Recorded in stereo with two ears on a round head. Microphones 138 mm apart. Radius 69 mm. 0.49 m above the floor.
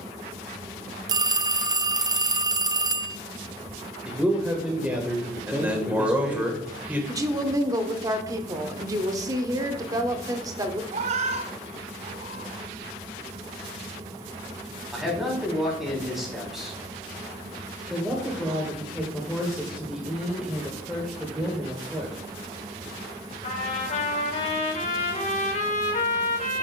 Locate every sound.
1.1 s a phone ringing: 25° right (ahead or behind), 0.6 m
4.0 s a man speaking: 10° right (ahead or behind), 1.5 m
5.5 s a man speaking: 10° right (ahead or behind), 2 m
7.1 s a woman speaking: 25° right (ahead or behind), 1.2 m
10.9 s a cat meowing: 45° right (ahead or behind), 0.9 m
14.9 s a man speaking: 5° right (ahead or behind), 4.5 m
17.9 s a woman speaking: centre (ahead or behind), 1.8 m
23.4 s a trumpet: 45° left (ahead or behind), 2 m